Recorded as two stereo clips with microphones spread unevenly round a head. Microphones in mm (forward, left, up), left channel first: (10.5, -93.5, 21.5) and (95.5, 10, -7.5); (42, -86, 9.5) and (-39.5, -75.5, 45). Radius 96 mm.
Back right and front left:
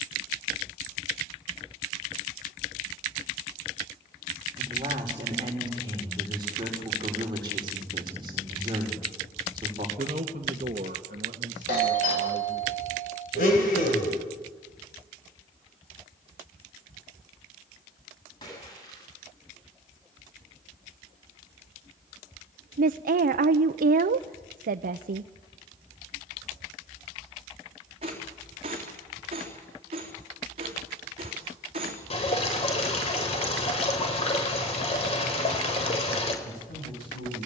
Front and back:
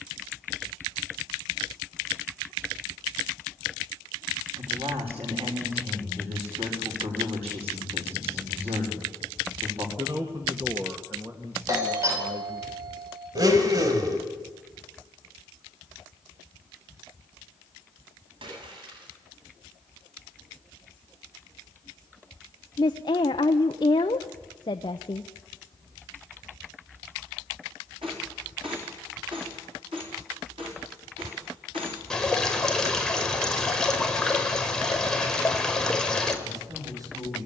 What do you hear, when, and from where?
4.6 s a man speaking: 120° left, 4.5 m
10.0 s a man speaking: 105° left, 1.5 m
11.7 s a doorbell: 140° right, 9.5 m
13.3 s a blender: 160° right, 4 m
18.4 s a splash: 165° left, 8 m
22.8 s a woman speaking: 45° left, 0.7 m
28.0 s a rattle: 115° left, 3.5 m
32.1 s dripping: 95° right, 4.5 m
36.5 s a man speaking: 150° right, 9.5 m